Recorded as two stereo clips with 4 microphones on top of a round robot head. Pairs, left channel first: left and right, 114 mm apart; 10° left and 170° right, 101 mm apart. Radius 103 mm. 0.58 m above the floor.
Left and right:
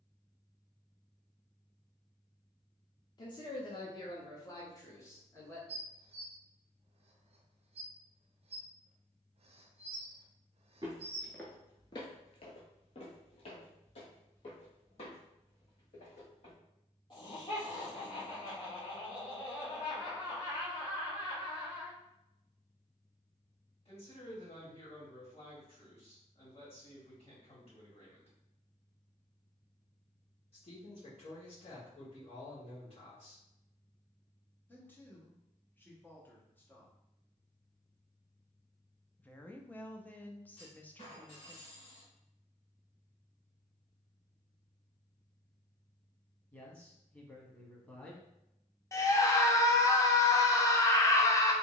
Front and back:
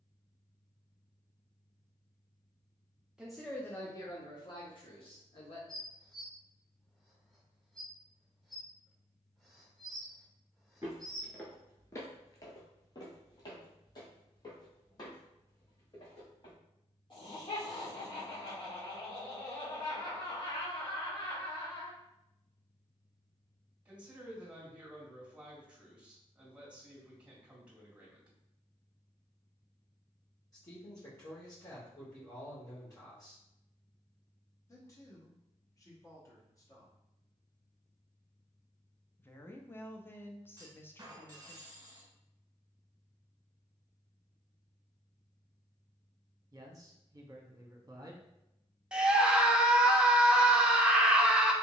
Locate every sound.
3.2 s a man speaking: 110° left, 0.8 m; by 5.6 s 25° left, 1.8 m
5.7 s dishes clattering: 80° right, 0.7 m
10.8 s footsteps: 115° right, 0.5 m; by 16.6 s 60° left, 3 m
17.1 s laughter: 50° left, 1.4 m
23.9 s a man speaking: 115° left, 2.0 m
30.5 s a man speaking: 60° left, 1.6 m
34.7 s a man speaking: 30° left, 1.3 m
39.2 s a woman speaking: 40° left, 0.6 m
40.6 s a clunk: 135° left, 1.2 m
46.5 s a man speaking: 160° left, 1.1 m
48.9 s a scream: 120° left, 0.8 m